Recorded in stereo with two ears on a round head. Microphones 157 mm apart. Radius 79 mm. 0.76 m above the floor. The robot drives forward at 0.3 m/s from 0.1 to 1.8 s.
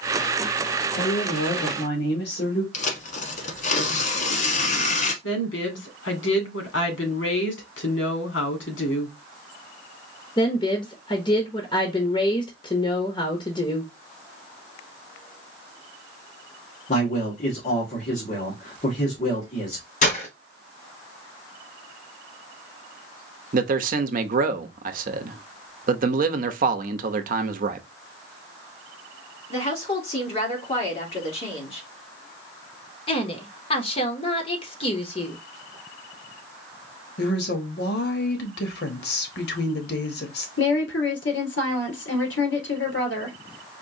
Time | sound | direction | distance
0.9 | a woman speaking | 65° left (ahead or behind) | 2 m
2.7 | tearing paper | 45° left (ahead or behind) | 1.2 m
5.2 | a woman speaking | 80° left | 1.9 m
10.4 | a woman speaking | 25° left (ahead or behind) | 0.9 m
16.9 | a man speaking | 45° left (ahead or behind) | 1.7 m
20.0 | breaking glass | 45° left (ahead or behind) | 2.5 m
23.5 | a man speaking | 50° right (ahead or behind) | 0.7 m
29.5 | a woman speaking | 35° left (ahead or behind) | 2 m
33.1 | a woman speaking | 30° left (ahead or behind) | 1.0 m
37.2 | a woman speaking | 65° left (ahead or behind) | 1.1 m
40.6 | a woman speaking | 75° left (ahead or behind) | 2.5 m